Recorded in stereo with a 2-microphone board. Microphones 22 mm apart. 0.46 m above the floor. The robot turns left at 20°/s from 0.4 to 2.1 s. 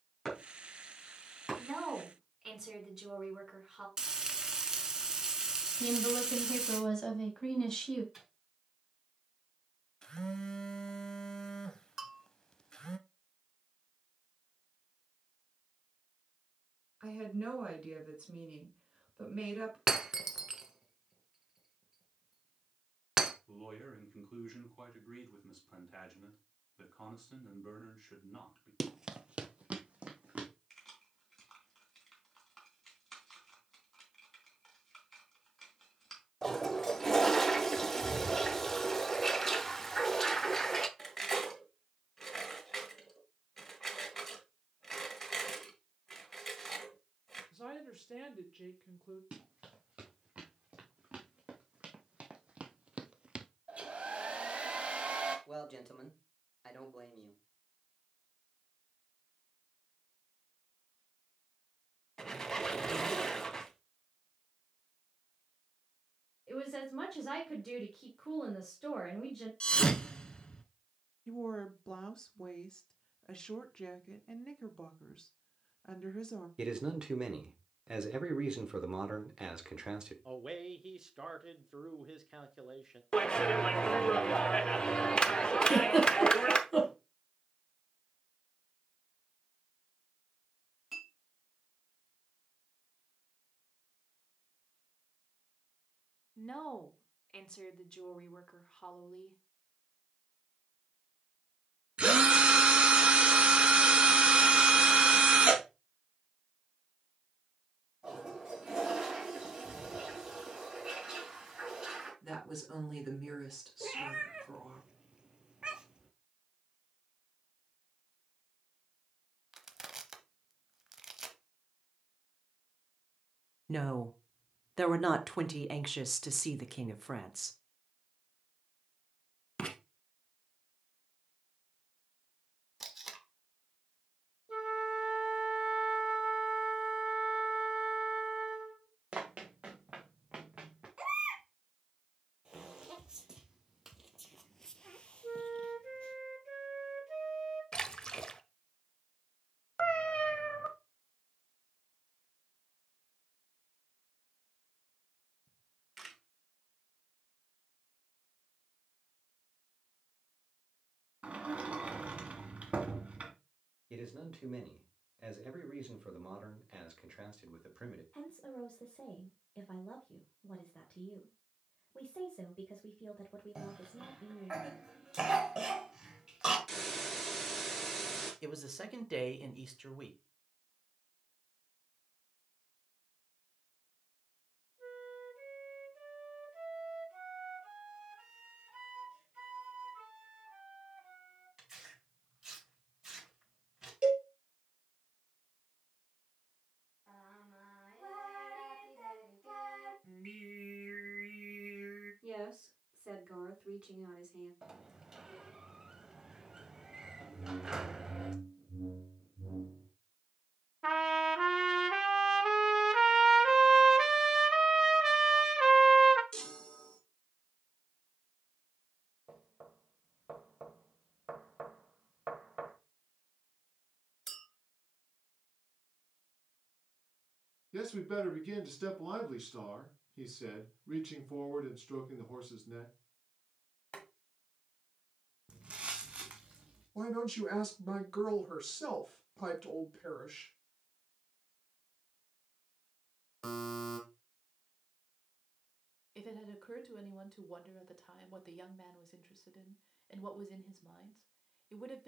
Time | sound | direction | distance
0.2 | chopping | 10° left (ahead or behind) | 3 m
1.6 | a woman speaking | 10° right (ahead or behind) | 4.5 m
4.0 | frying | 25° right (ahead or behind) | 1.3 m
5.8 | a woman speaking | 20° left (ahead or behind) | 2.5 m
8.1 | a microwave | 20° right (ahead or behind) | 4.5 m
10.0 | a phone buzzing | 35° left (ahead or behind) | 0.5 m
12.0 | a bell | 15° right (ahead or behind) | 1.0 m
17.0 | a woman speaking | 55° right (ahead or behind) | 4.5 m
19.9 | breaking glass | 20° right (ahead or behind) | 1.0 m
23.5 | a man speaking | 5° right (ahead or behind) | 4 m
28.8 | running footsteps | centre (ahead or behind) | 0.7 m
30.7 | keys jangling | 5° left (ahead or behind) | 3 m
36.4 | a toilet flushing | 10° left (ahead or behind) | 0.7 m
41.0 | cutlery clinking | 20° left (ahead or behind) | 1.8 m
47.5 | a woman speaking | 20° right (ahead or behind) | 1.1 m
49.3 | running footsteps | 65° right (ahead or behind) | 3.5 m
53.7 | a hair dryer | 70° right (ahead or behind) | 1.3 m
55.5 | a man speaking | 20° left (ahead or behind) | 1.7 m
62.2 | a squeak | 30° left (ahead or behind) | 1.2 m
66.5 | a woman speaking | 10° left (ahead or behind) | 1.6 m
69.6 | a thud | 50° left (ahead or behind) | 0.8 m
71.3 | a woman speaking | 30° left (ahead or behind) | 0.8 m
76.6 | a man speaking | 45° right (ahead or behind) | 1.2 m
80.2 | a man speaking | 30° right (ahead or behind) | 0.8 m
83.1 | a clap | 40° left (ahead or behind) | 0.8 m
85.6 | a giggle | 10° left (ahead or behind) | 2.5 m
90.9 | a clink | 10° right (ahead or behind) | 3.5 m
96.4 | a woman speaking | 35° left (ahead or behind) | 1.0 m
102.0 | a drill | 65° right (ahead or behind) | 1.8 m
108.0 | a toilet flushing | 30° right (ahead or behind) | 4 m
112.2 | a woman speaking | 10° right (ahead or behind) | 4.5 m
113.8 | a cat meowing | 45° right (ahead or behind) | 1.0 m
119.5 | crushing | 20° right (ahead or behind) | 0.8 m
123.7 | a woman speaking | 5° right (ahead or behind) | 0.7 m
129.6 | writing | 50° left (ahead or behind) | 1.1 m
132.8 | tape being pulled | 15° right (ahead or behind) | 1.1 m
134.5 | a flute | 40° right (ahead or behind) | 1.0 m
139.1 | running footsteps | 65° right (ahead or behind) | 1.4 m
141.0 | a baby crying | 55° right (ahead or behind) | 1.8 m
142.4 | footsteps | 40° right (ahead or behind) | 2.5 m
145.2 | a flute | 15° right (ahead or behind) | 4.5 m
147.7 | a splash | 35° left (ahead or behind) | 0.5 m
149.8 | a cat meowing | 60° left (ahead or behind) | 0.7 m
155.5 | a camera shutter | 5° right (ahead or behind) | 1.5 m
161.2 | a sliding door | 90° right | 1.5 m
163.9 | a man speaking | 55° right (ahead or behind) | 2.0 m
168.1 | a woman speaking | 60° left (ahead or behind) | 1.4 m
173.6 | a cough | 35° right (ahead or behind) | 1.7 m
176.7 | a hiss | centre (ahead or behind) | 2.5 m
178.4 | a man speaking | 20° right (ahead or behind) | 1.3 m
184.8 | a flute | 60° right (ahead or behind) | 3.5 m
191.6 | tearing paper | 20° right (ahead or behind) | 4.5 m
194.0 | a cowbell | 45° right (ahead or behind) | 3.5 m
197.1 | singing | centre (ahead or behind) | 3 m
200.0 | singing | 5° left (ahead or behind) | 2 m
202.2 | a woman speaking | 50° right (ahead or behind) | 4 m
204.6 | a sliding door | 30° right (ahead or behind) | 0.9 m
207.3 | a whoosh | 55° right (ahead or behind) | 2.5 m
210.8 | a trumpet | 20° right (ahead or behind) | 0.9 m
216.3 | a chime | 35° left (ahead or behind) | 1.0 m
219.3 | knocking | 55° right (ahead or behind) | 1.5 m
224.3 | a clink | 10° left (ahead or behind) | 2 m
227.7 | a man speaking | 15° right (ahead or behind) | 4 m
233.9 | boiling | 70° left (ahead or behind) | 1.5 m
235.5 | footsteps | 50° right (ahead or behind) | 1.0 m
236.9 | a woman speaking | 10° left (ahead or behind) | 2.5 m
243.4 | a buzzer | 15° left (ahead or behind) | 1.7 m
246.2 | a woman speaking | 15° left (ahead or behind) | 1.6 m